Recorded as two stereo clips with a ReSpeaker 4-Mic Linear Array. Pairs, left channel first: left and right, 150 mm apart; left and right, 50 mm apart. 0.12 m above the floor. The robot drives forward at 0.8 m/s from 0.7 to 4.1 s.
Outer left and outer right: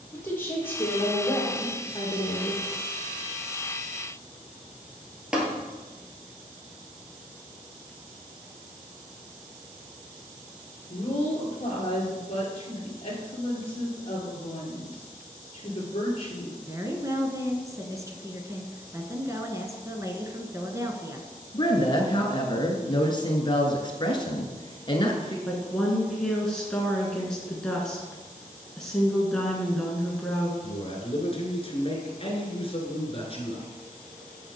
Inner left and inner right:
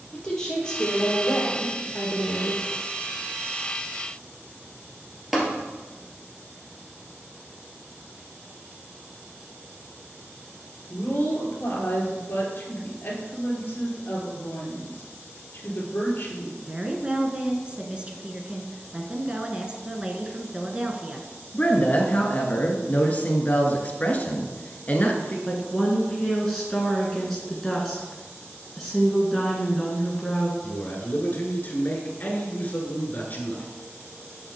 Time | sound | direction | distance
0.1 | a woman speaking | 15° left (ahead or behind) | 3.5 m
5.3 | tapping | 5° right (ahead or behind) | 2.5 m
10.9 | a woman speaking | 40° left (ahead or behind) | 2.5 m
16.6 | a woman speaking | 20° right (ahead or behind) | 1.1 m
21.5 | a woman speaking | 30° left (ahead or behind) | 1.3 m
25.4 | a woman speaking | 5° left (ahead or behind) | 1.7 m
30.6 | a man speaking | 40° left (ahead or behind) | 1.9 m